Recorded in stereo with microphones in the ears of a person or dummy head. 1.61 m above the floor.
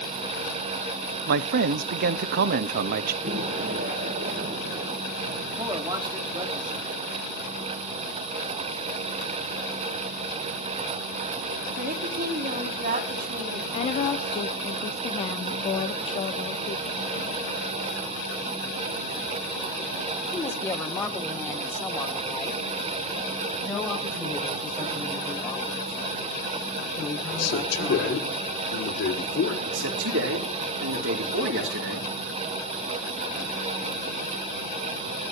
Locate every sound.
1.3 s a man speaking: 50° right (ahead or behind), 0.5 m
3.2 s an explosion: 40° right (ahead or behind), 2.5 m
5.6 s a man speaking: 20° right (ahead or behind), 3.5 m
11.8 s a woman speaking: 50° right (ahead or behind), 3.5 m
13.7 s a woman speaking: 35° left (ahead or behind), 0.9 m
20.3 s a woman speaking: 10° left (ahead or behind), 1.4 m
23.6 s a woman speaking: 10° left (ahead or behind), 9 m
27.3 s a man speaking: 65° left (ahead or behind), 5 m
29.6 s a man speaking: 70° right (ahead or behind), 3 m